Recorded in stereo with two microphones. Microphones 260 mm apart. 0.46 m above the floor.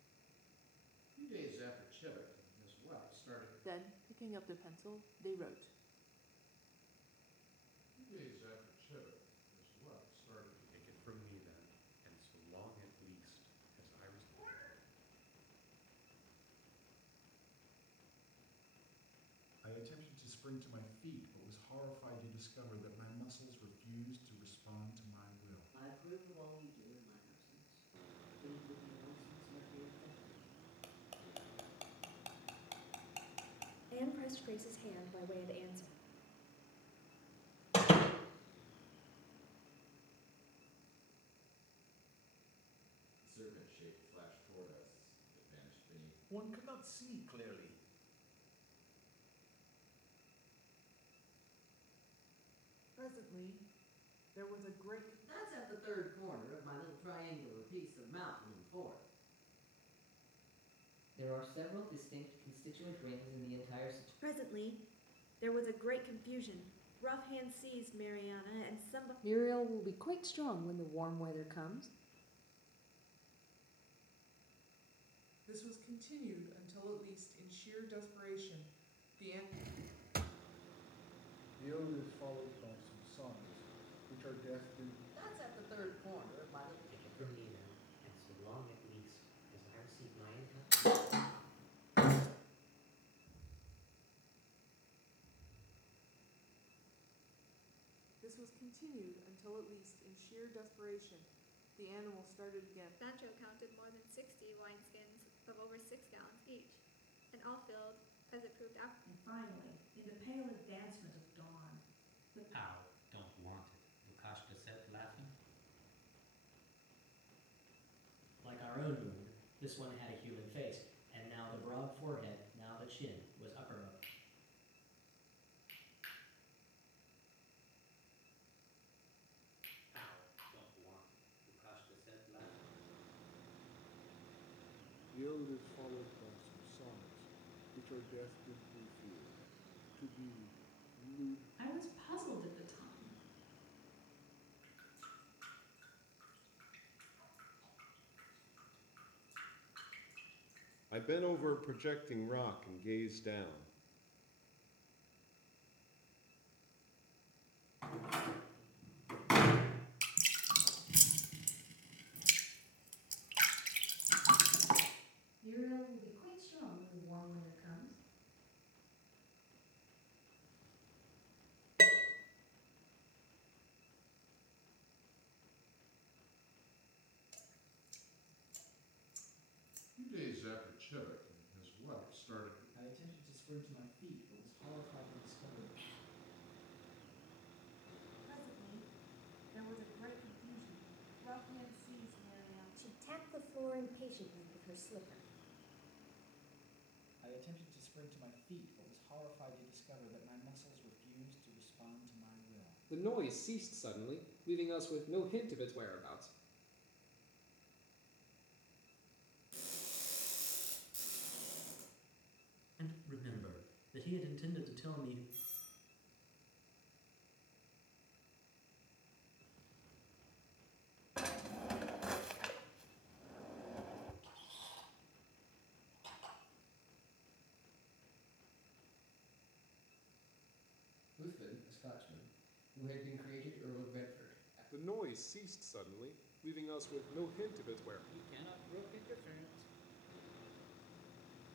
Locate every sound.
1.2 s a man speaking: 60° right (ahead or behind), 6.5 m
3.6 s a woman speaking: 10° right (ahead or behind), 0.7 m
8.0 s a man speaking: 20° left (ahead or behind), 5.5 m
10.7 s a man speaking: 50° right (ahead or behind), 2 m
14.3 s a cat meowing: 30° left (ahead or behind), 1.5 m
19.6 s a man speaking: 70° left (ahead or behind), 2 m
25.7 s a man speaking: 35° right (ahead or behind), 8.5 m
30.8 s cutlery clinking: 25° right (ahead or behind), 1.2 m
33.9 s a woman speaking: 35° left (ahead or behind), 1.5 m
37.7 s a door slam: 25° left (ahead or behind), 1.9 m
43.2 s a man speaking: 70° right (ahead or behind), 5 m
46.3 s a man speaking: 10° right (ahead or behind), 2 m
53.0 s a woman speaking: 15° left (ahead or behind), 2 m
55.3 s a woman speaking: 50° right (ahead or behind), 5 m
61.2 s a man speaking: 20° right (ahead or behind), 6.5 m
64.2 s a woman speaking: 45° left (ahead or behind), 1.2 m
69.2 s a woman speaking: 15° left (ahead or behind), 0.9 m
75.5 s a woman speaking: 45° right (ahead or behind), 2.5 m
79.5 s a drawer: 35° right (ahead or behind), 0.5 m
81.6 s a man speaking: 10° left (ahead or behind), 2.5 m
85.2 s a woman speaking: 15° right (ahead or behind), 2.5 m
86.9 s a man speaking: 25° right (ahead or behind), 8 m
90.7 s a thud: 40° left (ahead or behind), 1.2 m
93.3 s footsteps: 40° right (ahead or behind), 0.6 m; by 96.0 s 75° right (ahead or behind), 2 m
98.2 s a woman speaking: 10° right (ahead or behind), 1.0 m
103.0 s a woman speaking: 55° left (ahead or behind), 1.2 m
109.0 s a woman speaking: 50° right (ahead or behind), 6 m
112.5 s a man speaking: 40° right (ahead or behind), 3.5 m
118.4 s a man speaking: 25° right (ahead or behind), 4 m
124.0 s cutlery clinking: 55° right (ahead or behind), 5 m
129.9 s a man speaking: 10° left (ahead or behind), 7 m
135.1 s a man speaking: 25° left (ahead or behind), 0.8 m
141.6 s a woman speaking: 65° right (ahead or behind), 3.5 m
144.6 s a running tap: 80° right, 5 m
150.9 s a man speaking: 35° left (ahead or behind), 1.0 m
157.8 s a door slam: centre (ahead or behind), 3 m
160.0 s dripping: 30° right (ahead or behind), 0.8 m
165.4 s a woman speaking: 60° right (ahead or behind), 3.5 m
171.8 s a piano: 35° right (ahead or behind), 0.7 m
177.3 s dripping: 45° right (ahead or behind), 1.4 m
180.0 s a man speaking: 55° right (ahead or behind), 4.5 m
182.7 s a man speaking: 30° right (ahead or behind), 6 m
185.8 s whispering: 35° right (ahead or behind), 3 m
188.3 s a woman speaking: 10° right (ahead or behind), 3 m
192.8 s a woman speaking: 10° right (ahead or behind), 1.7 m
197.2 s a man speaking: 25° right (ahead or behind), 2 m
202.9 s a man speaking: 25° left (ahead or behind), 1.1 m
209.5 s crushing: 50° right (ahead or behind), 4 m
212.8 s a man speaking: 55° left (ahead or behind), 2.5 m
215.3 s a doorbell: 40° right (ahead or behind), 7.5 m
221.2 s a drawer: 5° right (ahead or behind), 1.2 m
224.2 s a squeak: 25° right (ahead or behind), 8 m
231.2 s a man speaking: 20° right (ahead or behind), 8 m
234.7 s a man speaking: 10° left (ahead or behind), 0.9 m
238.1 s a man speaking: 40° right (ahead or behind), 1.0 m